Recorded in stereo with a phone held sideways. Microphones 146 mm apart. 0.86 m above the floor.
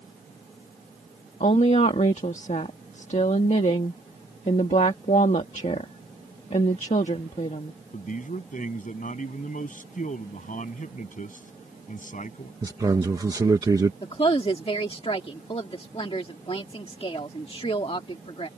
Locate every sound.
1.4 s a woman speaking: 50° left (ahead or behind)
7.9 s a man speaking: 65° left (ahead or behind)
12.6 s a man speaking: 25° right (ahead or behind)
14.0 s a woman speaking: 40° left (ahead or behind)